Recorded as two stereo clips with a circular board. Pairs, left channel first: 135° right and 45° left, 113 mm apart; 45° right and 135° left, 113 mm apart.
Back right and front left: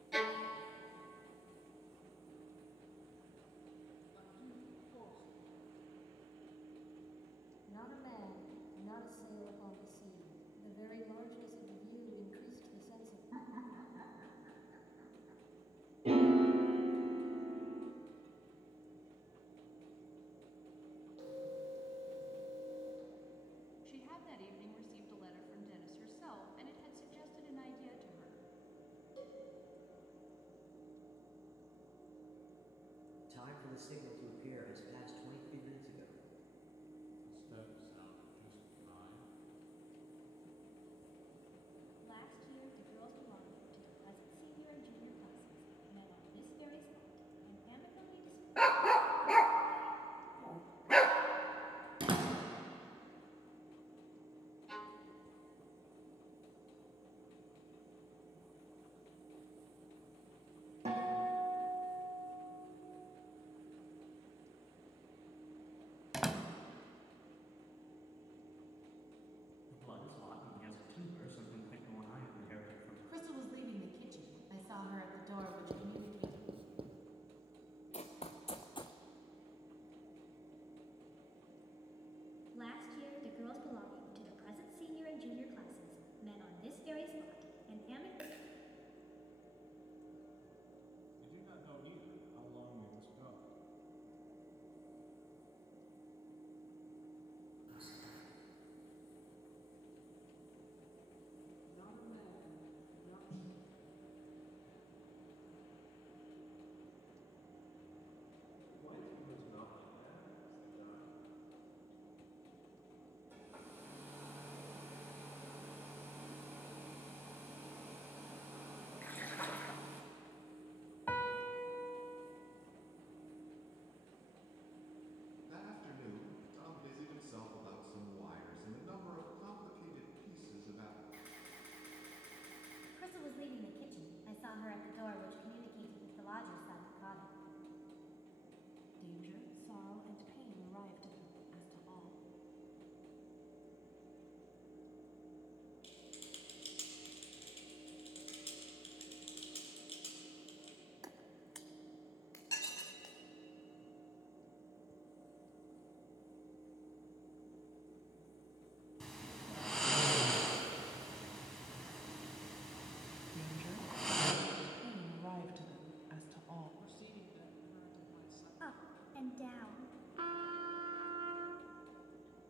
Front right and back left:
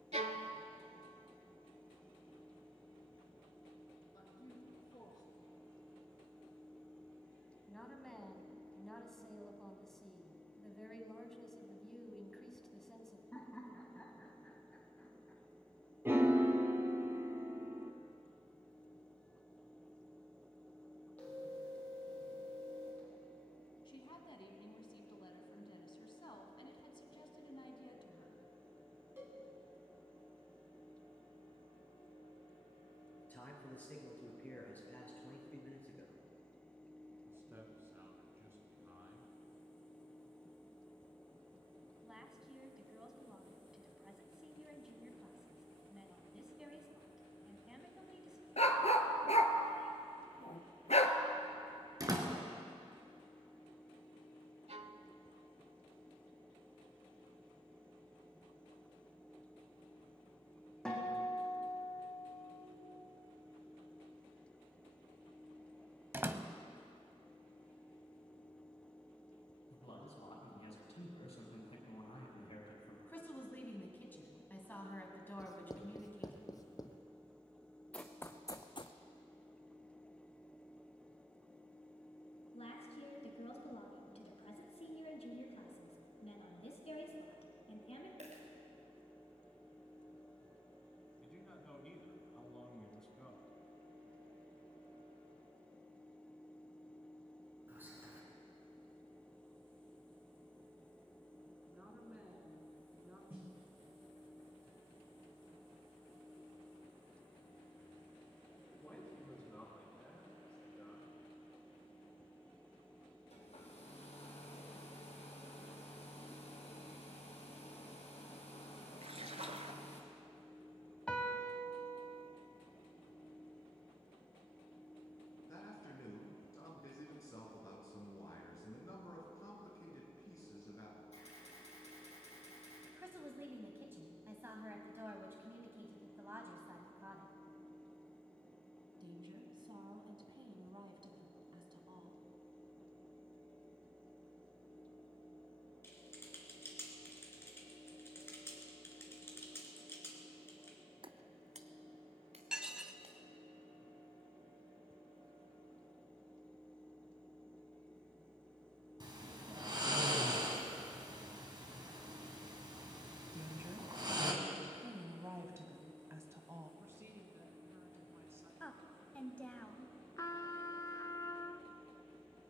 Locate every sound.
0.1 s a violin: 135° left, 1.0 m
4.1 s a woman speaking: 95° right, 3 m
7.7 s a woman speaking: 130° right, 1.6 m
13.3 s laughter: 25° left, 1.3 m
16.1 s a piano: 65° left, 1.1 m
21.2 s a phone ringing: 30° left, 5.5 m
23.9 s a woman speaking: 60° right, 1.7 m
29.2 s a cowbell: 160° right, 2.5 m
33.2 s a man speaking: 30° left, 4 m
37.3 s a man speaking: 70° left, 3 m
42.0 s a woman speaking: 145° right, 1.8 m
48.6 s a dog barking: 50° right, 1.0 m
52.0 s a door slam: 80° left, 2 m
54.7 s a violin: 140° left, 0.8 m
60.9 s a guitar: 35° left, 4 m
66.1 s a door slam: 125° left, 0.8 m
69.7 s a man speaking: 65° right, 4.5 m
73.1 s a woman speaking: 15° left, 1.7 m
75.4 s writing: 10° left, 1.2 m
77.9 s running footsteps: 125° right, 1.2 m; by 79.0 s 80° right, 0.9 m
82.5 s a woman speaking: 40° right, 3 m
88.2 s a dropped coin: 125° left, 3 m
91.2 s a man speaking: 40° left, 2 m
97.7 s whispering: 65° left, 3 m
101.7 s a woman speaking: 150° right, 3 m
103.3 s a snare drum: 155° right, 2.5 m
108.7 s a man speaking: 125° right, 6.5 m
113.3 s a hair dryer: 25° right, 2.5 m
119.0 s a splash: 150° left, 0.8 m
121.1 s a piano: 105° right, 1.0 m
125.5 s a man speaking: 10° left, 2.5 m
131.1 s a camera shutter: 25° right, 5 m
133.0 s a woman speaking: 175° left, 1.2 m
139.0 s a woman speaking: 155° left, 1.9 m
145.8 s typing on a keyboard: 110° right, 2 m
151.0 s footsteps: 95° left, 0.6 m; by 153.2 s 165° left, 2.5 m
152.5 s dishes clattering: 150° right, 0.8 m
159.0 s snoring: 145° left, 1.9 m
163.3 s a woman speaking: 105° left, 1.3 m
166.8 s a woman speaking: 160° right, 2 m
168.6 s a woman speaking: 95° right, 1.1 m
170.2 s a trumpet: 15° left, 0.6 m